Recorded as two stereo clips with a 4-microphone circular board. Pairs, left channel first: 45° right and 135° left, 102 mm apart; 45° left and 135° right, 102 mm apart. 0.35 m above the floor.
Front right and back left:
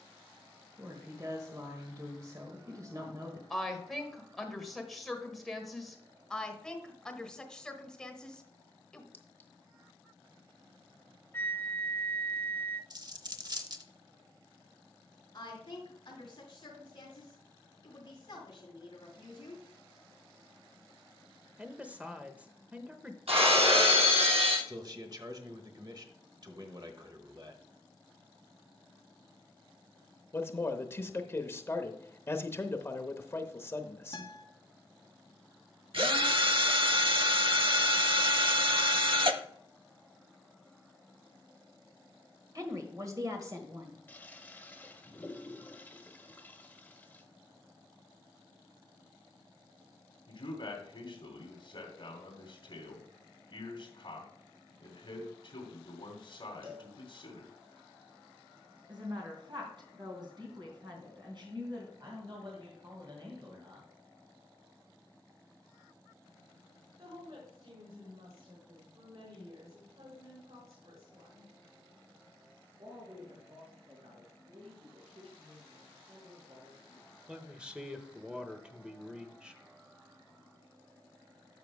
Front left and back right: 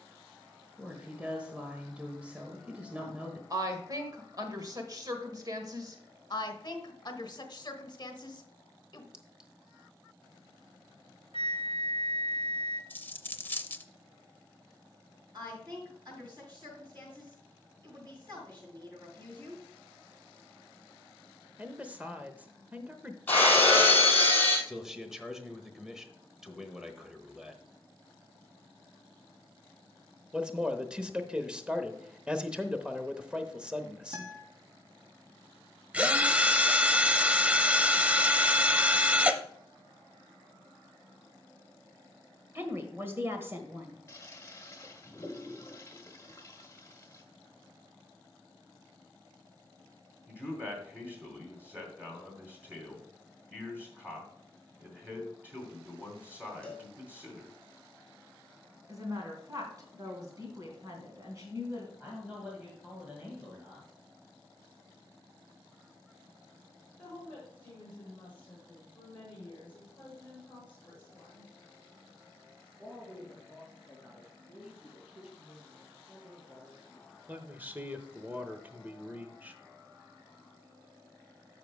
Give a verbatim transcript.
Or if he does lie in doing so, he does not know it. I think under such circumstances... I think under such circumstances... It... I think under such circumstances, it would be selfish of me to refuse you. And besides, I never... Still, she had charged me with a commission to win what I could at roulette. Once more, the two spectators started as he turned upon her with a frightful suddenness. Henry was the absent one. He drew back hastily and sat down on his tail, ears cocked, and head tilted to one side to consider. As a matter of fact, Belle was deeply offended, and she knew that I don't know whether you'd call it an angel or not. The home at Steventon must have been for many years a pleasant and prosperous one. Let me see if the water can be reached.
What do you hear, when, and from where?
0.8 s a woman speaking: 155° left, 1.4 m
3.5 s a woman speaking: 130° right, 1.5 m
6.3 s a woman speaking: 35° left, 1.2 m
9.1 s a clink: 70° right, 0.8 m
11.3 s a flute: 20° left, 0.6 m
12.9 s a dropped coin: 110° left, 0.7 m
15.3 s a woman speaking: 90° right, 5 m
21.6 s a woman speaking: 175° right, 0.9 m
23.3 s breaking glass: 120° left, 3 m
24.7 s a man speaking: 140° left, 1.2 m
30.3 s a man speaking: 65° right, 0.8 m
34.1 s a guitar: 85° right, 2.5 m
35.9 s a drill: 150° left, 0.6 m
42.5 s a woman speaking: 170° left, 1.6 m
44.1 s a toilet flushing: 15° left, 1.3 m
50.3 s a man speaking: 65° right, 2 m
56.6 s a cowbell: 120° left, 2.5 m
58.9 s a woman speaking: 170° left, 3 m
62.0 s a man speaking: 155° left, 2.5 m
67.0 s a woman speaking: 120° left, 5 m
72.8 s a man speaking: 145° left, 4.5 m
77.3 s a man speaking: 165° right, 0.8 m